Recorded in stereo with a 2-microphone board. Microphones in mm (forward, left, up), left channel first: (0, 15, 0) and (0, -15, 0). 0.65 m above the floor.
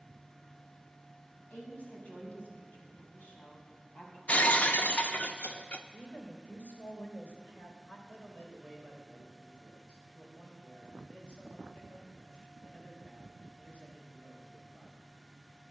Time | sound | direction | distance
1.5 | a woman speaking | 60° left (ahead or behind) | 3.5 m
4.3 | breaking glass | 55° left (ahead or behind) | 0.5 m
5.9 | a woman speaking | 80° left | 2.5 m
8.1 | a man speaking | 35° left (ahead or behind) | 3.5 m